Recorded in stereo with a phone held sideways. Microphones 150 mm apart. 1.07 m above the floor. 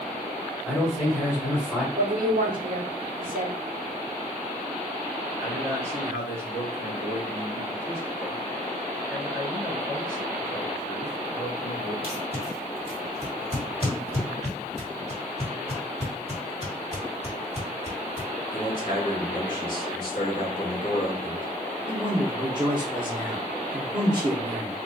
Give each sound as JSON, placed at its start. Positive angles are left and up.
{"t": 0.7, "sound": "a man speaking", "side_deg": -5, "distance_m": 1.9}
{"t": 2.0, "sound": "a woman speaking", "side_deg": -70, "distance_m": 1.3}
{"t": 5.4, "sound": "a man speaking", "side_deg": -15, "distance_m": 1.6}
{"t": 12.0, "sound": "tape being pulled", "side_deg": -45, "distance_m": 1.4}
{"t": 18.5, "sound": "a man speaking", "side_deg": 30, "distance_m": 1.3}
{"t": 21.9, "sound": "a man speaking", "side_deg": -30, "distance_m": 0.8}